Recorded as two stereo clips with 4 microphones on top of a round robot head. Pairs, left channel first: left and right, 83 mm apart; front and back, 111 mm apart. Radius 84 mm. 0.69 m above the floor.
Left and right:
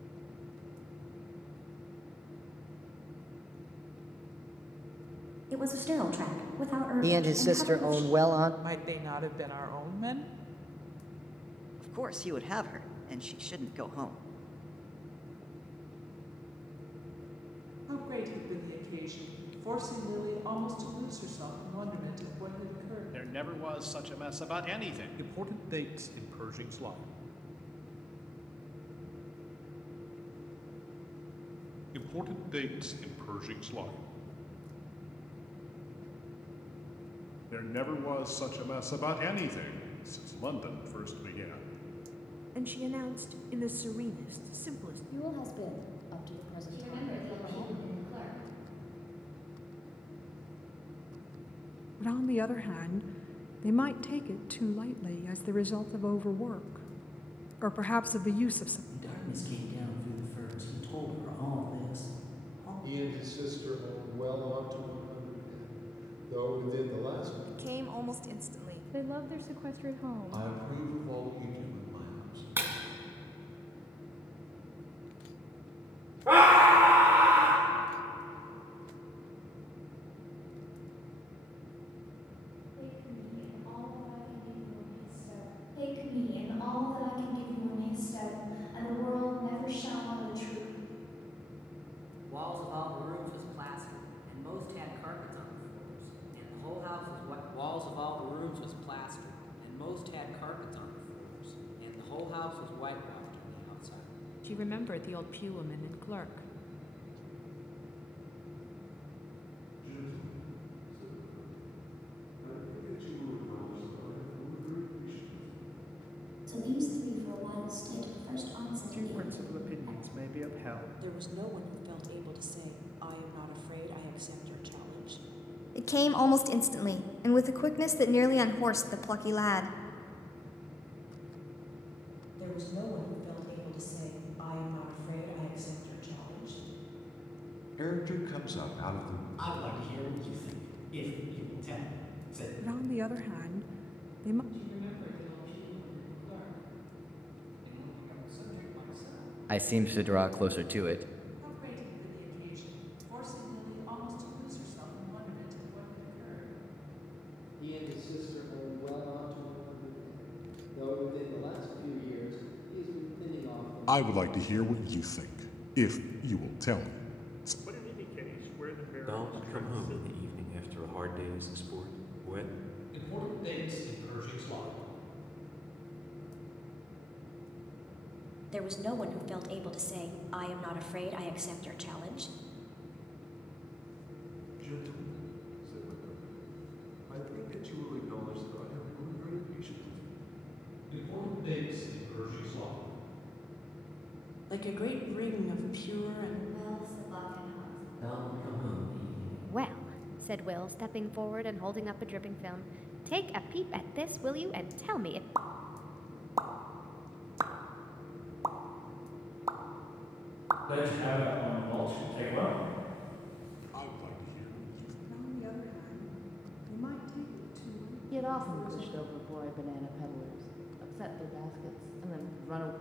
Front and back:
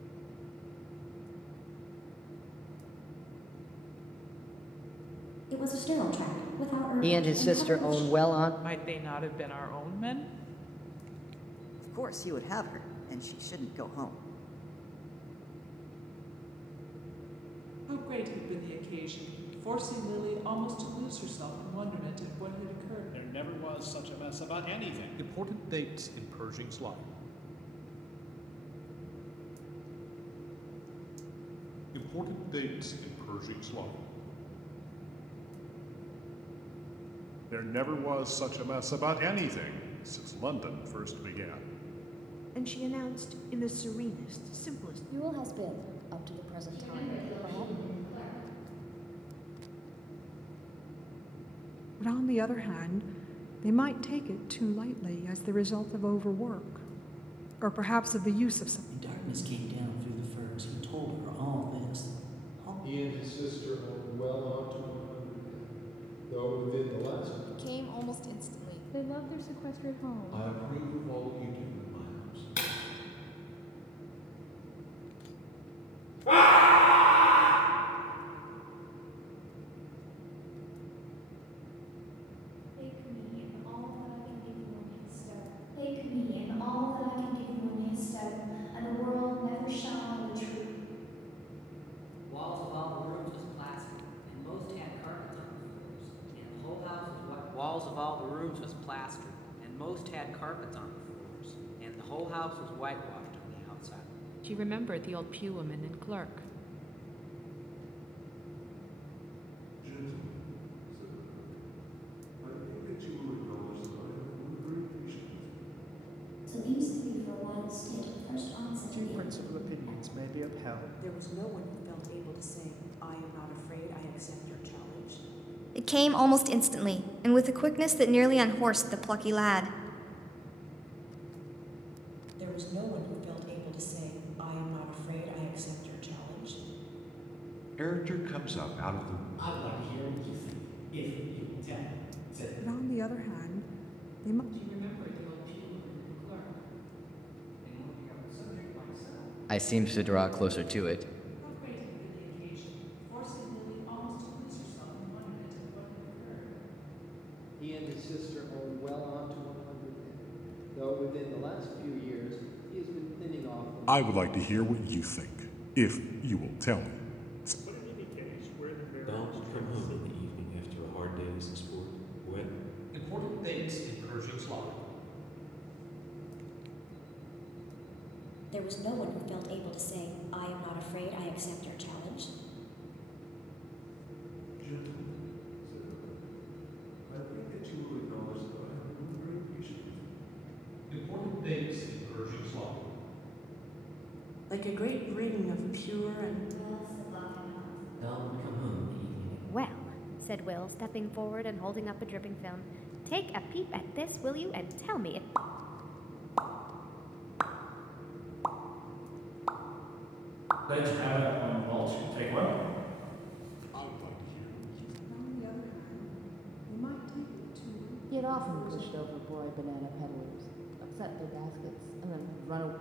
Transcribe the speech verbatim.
It was a sterile tract without urge. He and his sister own well on. Might they not have been our own men? Of course, he would have her, and she shouldn't go home. How great had been the occasion, forcing Lily almost to lose herself in wonderment at what had occurred. There never was such a mess about anything. Important dates in Pershing's life. Important dates in Pershing's life. There never was such a mess about anything since London first began. And she announced in the serenest, simplest. Yule has been, up to the present time. But on the other hand, they might take it too lightly as the result of overwork, or perhaps of the use of something. Darkness came down through the firs and told her all this. He and his sister owned well on to one hundred, though within the last one. It came almost instantly. They loved their sequestered home. I approve of all you do in my house. She remembered the old pew woman and clerk. So we used to be for a while state first onset. Difference of opinions may be upheld. There was no one who felt able to say, I am not afraid, I accept your challenge. It came almost instantly, and with a quickness that nearly unhorsed the plucky lad. There was no one who felt able to say, I am not afraid, I accept your challenge. Character comes up out of the... I would like to hear what you think, if you will tell me. But on the other hand, they might... I seem to draw closer to it. He and his sister own well on to one hundred, though within the last few years, he has been thinning off. I would like to hear what you think, if you will tell me. But in any case, where the marriage... Don't come home in the evening after a hard day's in sport. When? Important dates in Pershing's life. There was no one who felt able to say, I am not afraid, I accept your challenge. I think that you will acknowledge that I have been very patient with you. Important dates in Pershing's life. Like a great ring of pure and... Don't come home. Well, said Will, stepping forward and holding up a dripping film. Take a peep at this, will you, and tell me if... Let you have that one, Walt. Take one. I would like to hear it. On the other hand, they might take it too. He had often pushed over boy banana peddlers, upset their baskets, and then run away.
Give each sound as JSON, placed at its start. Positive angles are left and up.
{"t": 5.5, "sound": "a woman speaking", "azimuth_deg": -30, "distance_m": 1.7}
{"t": 7.0, "sound": "a man speaking", "azimuth_deg": -70, "distance_m": 0.5}
{"t": 8.6, "sound": "a woman speaking", "azimuth_deg": -75, "distance_m": 0.7}
{"t": 11.8, "sound": "a man speaking", "azimuth_deg": -20, "distance_m": 0.6}
{"t": 17.9, "sound": "a woman speaking", "azimuth_deg": -140, "distance_m": 1.2}
{"t": 23.1, "sound": "a man speaking", "azimuth_deg": -10, "distance_m": 1.1}
{"t": 25.2, "sound": "a man speaking", "azimuth_deg": -135, "distance_m": 0.7}
{"t": 31.9, "sound": "a man speaking", "azimuth_deg": -15, "distance_m": 1.2}
{"t": 37.5, "sound": "a man speaking", "azimuth_deg": 130, "distance_m": 0.9}
{"t": 42.5, "sound": "a woman speaking", "azimuth_deg": -65, "distance_m": 0.7}
{"t": 45.1, "sound": "a woman speaking", "azimuth_deg": 130, "distance_m": 1.3}
{"t": 46.7, "sound": "a woman speaking", "azimuth_deg": -30, "distance_m": 4.5}
{"t": 52.0, "sound": "a woman speaking", "azimuth_deg": 60, "distance_m": 0.5}
{"t": 58.9, "sound": "a man speaking", "azimuth_deg": 155, "distance_m": 2.0}
{"t": 62.8, "sound": "a man speaking", "azimuth_deg": -50, "distance_m": 3.0}
{"t": 67.5, "sound": "a woman speaking", "azimuth_deg": -35, "distance_m": 0.9}
{"t": 68.9, "sound": "a woman speaking", "azimuth_deg": -45, "distance_m": 0.6}
{"t": 70.3, "sound": "a man speaking", "azimuth_deg": -55, "distance_m": 3.5}
{"t": 72.6, "sound": "breaking glass", "azimuth_deg": -25, "distance_m": 2.5}
{"t": 76.3, "sound": "a scream", "azimuth_deg": -30, "distance_m": 2.0}
{"t": 82.8, "sound": "a woman speaking", "azimuth_deg": 145, "distance_m": 3.0}
{"t": 85.8, "sound": "a woman speaking", "azimuth_deg": 55, "distance_m": 6.0}
{"t": 92.2, "sound": "a man speaking", "azimuth_deg": -30, "distance_m": 2.5}
{"t": 97.5, "sound": "a man speaking", "azimuth_deg": 80, "distance_m": 1.7}
{"t": 104.4, "sound": "a woman speaking", "azimuth_deg": 115, "distance_m": 0.7}
{"t": 109.8, "sound": "a man speaking", "azimuth_deg": 115, "distance_m": 5.0}
{"t": 116.5, "sound": "a woman speaking", "azimuth_deg": -50, "distance_m": 6.0}
{"t": 118.9, "sound": "a man speaking", "azimuth_deg": -145, "distance_m": 1.1}
{"t": 121.0, "sound": "a woman speaking", "azimuth_deg": -70, "distance_m": 1.5}
{"t": 125.8, "sound": "a woman speaking", "azimuth_deg": 95, "distance_m": 0.7}
{"t": 132.4, "sound": "a woman speaking", "azimuth_deg": 145, "distance_m": 3.0}
{"t": 137.8, "sound": "a man speaking", "azimuth_deg": 80, "distance_m": 1.8}
{"t": 139.4, "sound": "a man speaking", "azimuth_deg": 10, "distance_m": 7.0}
{"t": 142.6, "sound": "a woman speaking", "azimuth_deg": -40, "distance_m": 0.7}
{"t": 144.5, "sound": "a woman speaking", "azimuth_deg": 125, "distance_m": 6.5}
{"t": 147.6, "sound": "a man speaking", "azimuth_deg": -65, "distance_m": 4.0}
{"t": 149.5, "sound": "a man speaking", "azimuth_deg": -70, "distance_m": 0.5}
{"t": 151.4, "sound": "a woman speaking", "azimuth_deg": -40, "distance_m": 5.5}
{"t": 157.6, "sound": "a man speaking", "azimuth_deg": 80, "distance_m": 1.9}
{"t": 163.9, "sound": "a man speaking", "azimuth_deg": 60, "distance_m": 0.7}
{"t": 167.7, "sound": "a man speaking", "azimuth_deg": 20, "distance_m": 2.0}
{"t": 169.1, "sound": "a man speaking", "azimuth_deg": -25, "distance_m": 1.8}
{"t": 172.9, "sound": "a man speaking", "azimuth_deg": 120, "distance_m": 4.5}
{"t": 178.5, "sound": "a woman speaking", "azimuth_deg": -10, "distance_m": 1.8}
{"t": 184.6, "sound": "a man speaking", "azimuth_deg": -10, "distance_m": 5.0}
{"t": 190.9, "sound": "a man speaking", "azimuth_deg": 100, "distance_m": 5.5}
{"t": 194.5, "sound": "a woman speaking", "azimuth_deg": 60, "distance_m": 2.0}
{"t": 196.5, "sound": "a woman speaking", "azimuth_deg": -10, "distance_m": 5.5}
{"t": 198.0, "sound": "a man speaking", "azimuth_deg": 165, "distance_m": 4.0}
{"t": 199.5, "sound": "a woman speaking", "azimuth_deg": -45, "distance_m": 0.5}
{"t": 205.3, "sound": "a pop", "azimuth_deg": -100, "distance_m": 0.7}
{"t": 210.7, "sound": "hammering", "azimuth_deg": 125, "distance_m": 5.0}
{"t": 213.7, "sound": "a man speaking", "azimuth_deg": 45, "distance_m": 2.0}
{"t": 215.1, "sound": "a woman speaking", "azimuth_deg": 45, "distance_m": 1.5}
{"t": 218.1, "sound": "a woman speaking", "azimuth_deg": -170, "distance_m": 0.8}